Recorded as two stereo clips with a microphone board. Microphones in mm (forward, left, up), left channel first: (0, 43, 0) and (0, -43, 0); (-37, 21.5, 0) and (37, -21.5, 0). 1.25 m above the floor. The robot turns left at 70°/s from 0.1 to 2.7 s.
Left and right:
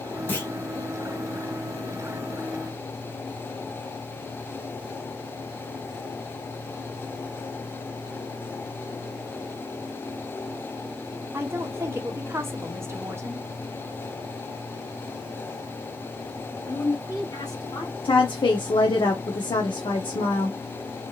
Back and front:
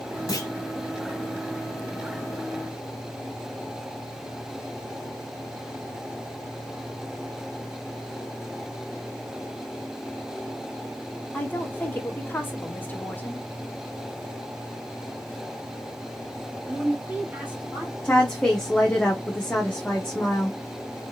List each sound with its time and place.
0.3 s a clunk: 150° left, 0.8 m; by 0.5 s 135° left, 0.8 m
11.3 s a woman speaking: 145° right, 0.8 m
16.7 s a woman speaking: 45° left, 1.7 m
18.0 s a woman speaking: 70° left, 0.8 m